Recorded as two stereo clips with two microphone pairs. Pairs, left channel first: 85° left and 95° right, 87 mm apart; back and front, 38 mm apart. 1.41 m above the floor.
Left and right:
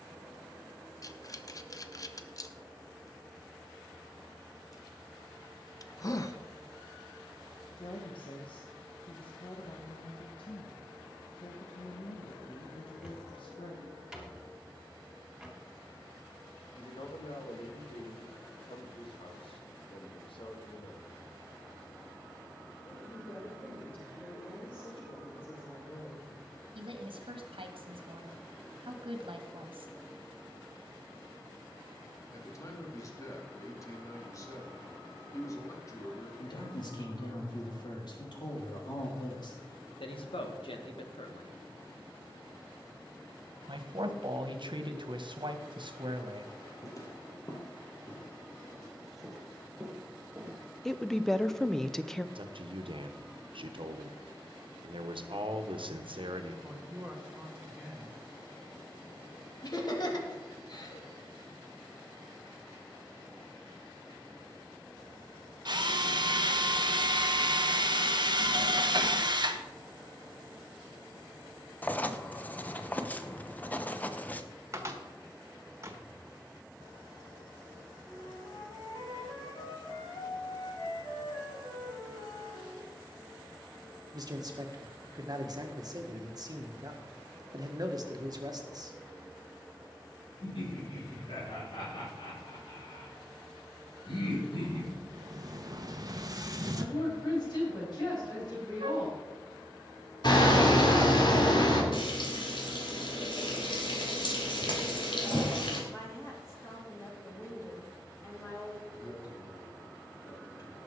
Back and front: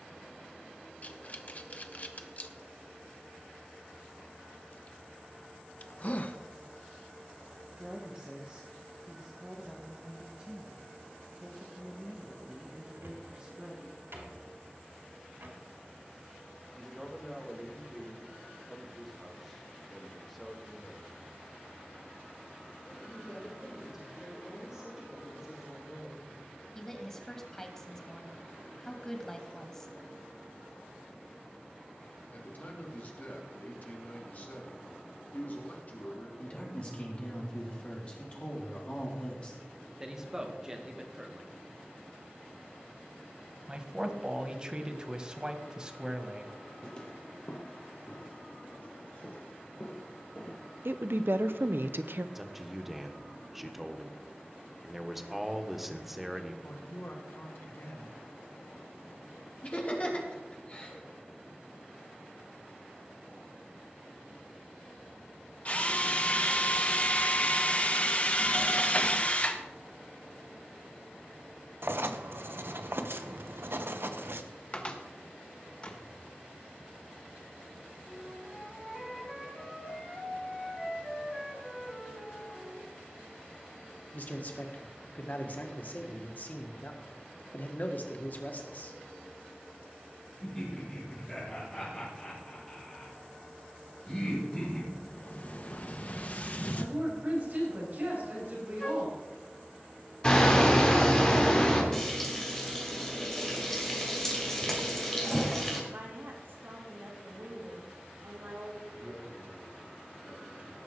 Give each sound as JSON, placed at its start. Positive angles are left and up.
{"t": 1.0, "sound": "breathing", "azimuth_deg": 130, "distance_m": 0.8}
{"t": 7.7, "sound": "a woman speaking", "azimuth_deg": 65, "distance_m": 1.5}
{"t": 12.9, "sound": "a cupboard door", "azimuth_deg": -10, "distance_m": 2.0}
{"t": 16.8, "sound": "a man speaking", "azimuth_deg": 95, "distance_m": 2.0}
{"t": 22.9, "sound": "a woman speaking", "azimuth_deg": 80, "distance_m": 5.0}
{"t": 26.8, "sound": "a woman speaking", "azimuth_deg": -105, "distance_m": 1.5}
{"t": 32.3, "sound": "a man speaking", "azimuth_deg": 135, "distance_m": 2.5}
{"t": 36.4, "sound": "a man speaking", "azimuth_deg": 120, "distance_m": 3.0}
{"t": 40.0, "sound": "a man speaking", "azimuth_deg": 75, "distance_m": 1.8}
{"t": 43.7, "sound": "a man speaking", "azimuth_deg": -70, "distance_m": 1.3}
{"t": 46.8, "sound": "footsteps", "azimuth_deg": 120, "distance_m": 2.0}
{"t": 50.9, "sound": "a woman speaking", "azimuth_deg": 0, "distance_m": 0.6}
{"t": 52.4, "sound": "a man speaking", "azimuth_deg": -85, "distance_m": 1.1}
{"t": 56.6, "sound": "a man speaking", "azimuth_deg": -175, "distance_m": 2.5}
{"t": 59.6, "sound": "laughter", "azimuth_deg": 125, "distance_m": 2.5}
{"t": 65.7, "sound": "a drill", "azimuth_deg": -130, "distance_m": 0.9}
{"t": 71.8, "sound": "writing", "azimuth_deg": 15, "distance_m": 0.8}
{"t": 74.7, "sound": "a cupboard door", "azimuth_deg": -135, "distance_m": 1.4}
{"t": 78.1, "sound": "a flute", "azimuth_deg": 90, "distance_m": 3.0}
{"t": 84.1, "sound": "a man speaking", "azimuth_deg": -135, "distance_m": 1.7}
{"t": 90.4, "sound": "laughter", "azimuth_deg": 110, "distance_m": 4.0}
{"t": 94.9, "sound": "an explosion", "azimuth_deg": -135, "distance_m": 0.9}
{"t": 96.7, "sound": "a woman speaking", "azimuth_deg": 45, "distance_m": 7.5}
{"t": 98.8, "sound": "a flute", "azimuth_deg": -115, "distance_m": 0.9}
{"t": 100.2, "sound": "hammering", "azimuth_deg": 115, "distance_m": 2.5}
{"t": 101.9, "sound": "frying", "azimuth_deg": 105, "distance_m": 3.0}
{"t": 105.9, "sound": "a woman speaking", "azimuth_deg": 30, "distance_m": 3.5}
{"t": 108.9, "sound": "a man speaking", "azimuth_deg": 45, "distance_m": 6.5}